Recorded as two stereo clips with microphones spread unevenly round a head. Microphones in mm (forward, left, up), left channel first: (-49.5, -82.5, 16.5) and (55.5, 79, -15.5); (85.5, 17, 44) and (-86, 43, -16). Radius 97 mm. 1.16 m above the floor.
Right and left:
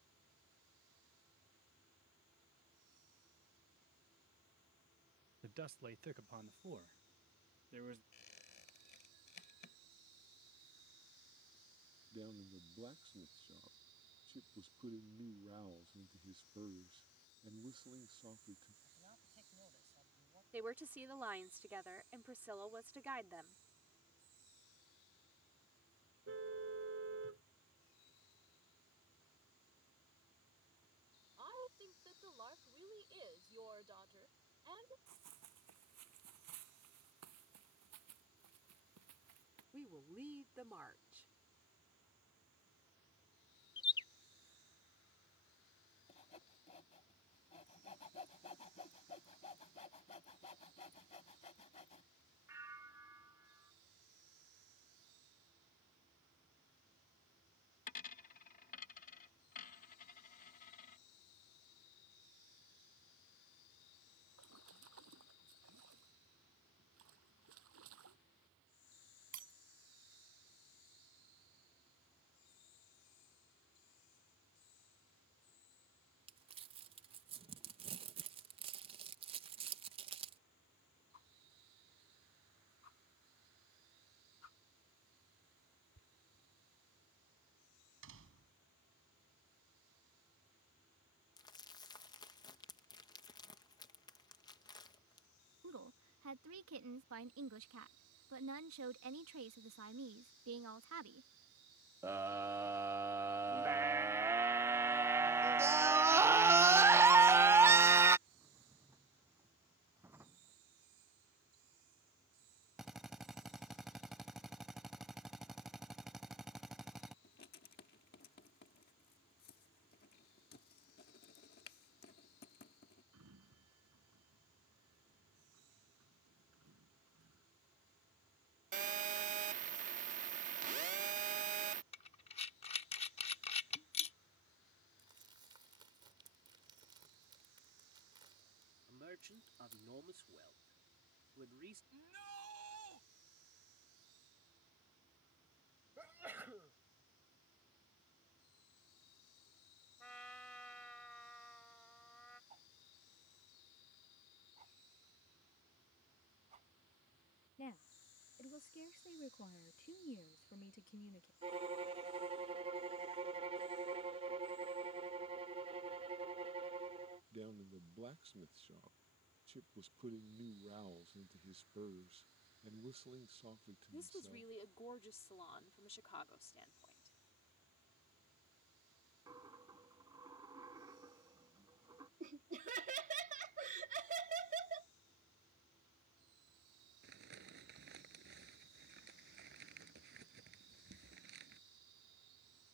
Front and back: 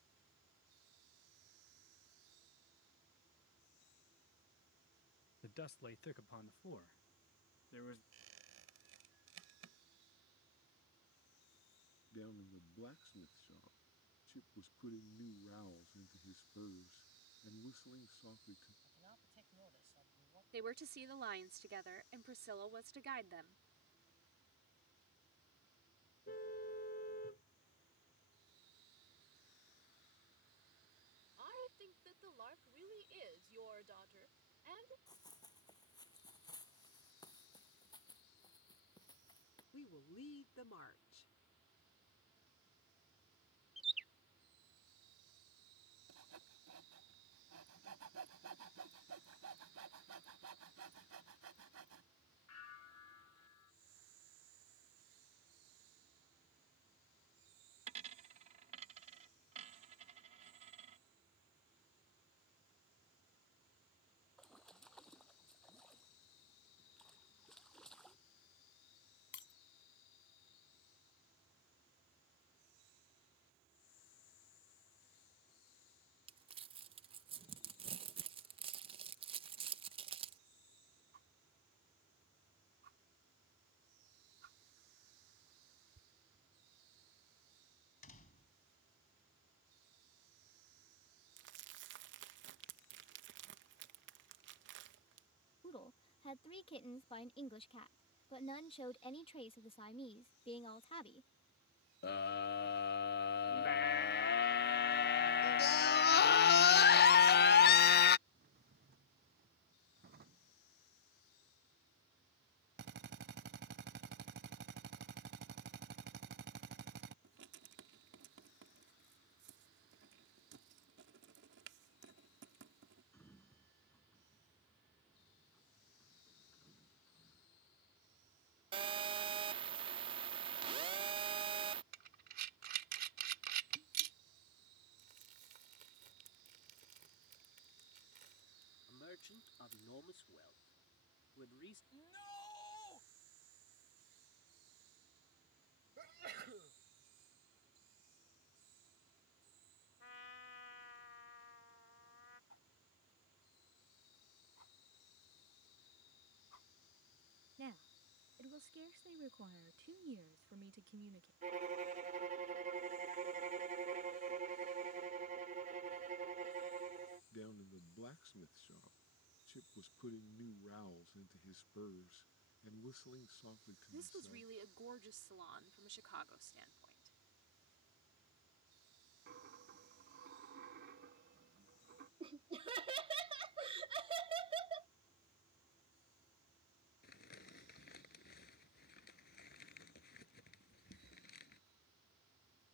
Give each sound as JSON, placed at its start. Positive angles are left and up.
{"t": 5.4, "sound": "a man speaking", "azimuth_deg": 35}
{"t": 8.1, "sound": "a squeak", "azimuth_deg": -160}
{"t": 12.1, "sound": "a man speaking", "azimuth_deg": -10}
{"t": 18.8, "sound": "a man speaking", "azimuth_deg": 115}
{"t": 20.5, "sound": "a woman speaking", "azimuth_deg": 140}
{"t": 26.3, "sound": "a car horn", "azimuth_deg": 25}
{"t": 31.4, "sound": "a woman speaking", "azimuth_deg": 130}
{"t": 35.1, "sound": "running footsteps", "azimuth_deg": 55}
{"t": 39.7, "sound": "a woman speaking", "azimuth_deg": -25}
{"t": 43.8, "sound": "a bird", "azimuth_deg": -75}
{"t": 46.1, "sound": "sawing", "azimuth_deg": 180}
{"t": 52.5, "sound": "a bell", "azimuth_deg": -20}
{"t": 57.9, "sound": "a dropped coin", "azimuth_deg": -125}
{"t": 64.4, "sound": "a splash", "azimuth_deg": 75}
{"t": 69.3, "sound": "breaking glass", "azimuth_deg": 5}
{"t": 76.3, "sound": "crumpling", "azimuth_deg": 120}
{"t": 81.1, "sound": "a whoosh", "azimuth_deg": -145}
{"t": 88.0, "sound": "a door slam", "azimuth_deg": 30}
{"t": 91.4, "sound": "crumpling", "azimuth_deg": 165}
{"t": 95.6, "sound": "a woman speaking", "azimuth_deg": 55}
{"t": 102.0, "sound": "a scream", "azimuth_deg": 5}
{"t": 108.3, "sound": "a drawer", "azimuth_deg": 140}
{"t": 112.8, "sound": "a drill", "azimuth_deg": 145}
{"t": 117.2, "sound": "writing", "azimuth_deg": -165}
{"t": 123.1, "sound": "a sliding door", "azimuth_deg": 70}
{"t": 128.7, "sound": "a phone buzzing", "azimuth_deg": 100}
{"t": 131.9, "sound": "breathing", "azimuth_deg": -140}
{"t": 135.0, "sound": "crumpling", "azimuth_deg": 130}
{"t": 138.9, "sound": "a man speaking", "azimuth_deg": 15}
{"t": 141.9, "sound": "a shout", "azimuth_deg": 55}
{"t": 146.0, "sound": "a sneeze", "azimuth_deg": 140}
{"t": 150.0, "sound": "a trumpet", "azimuth_deg": -40}
{"t": 152.5, "sound": "a whoosh", "azimuth_deg": 0}
{"t": 157.6, "sound": "a woman speaking", "azimuth_deg": -175}
{"t": 161.4, "sound": "a violin", "azimuth_deg": 120}
{"t": 167.3, "sound": "a man speaking", "azimuth_deg": 5}
{"t": 173.9, "sound": "a woman speaking", "azimuth_deg": 175}
{"t": 179.3, "sound": "a dropped coin", "azimuth_deg": 135}
{"t": 182.2, "sound": "laughter", "azimuth_deg": 110}
{"t": 187.0, "sound": "crumpling", "azimuth_deg": 20}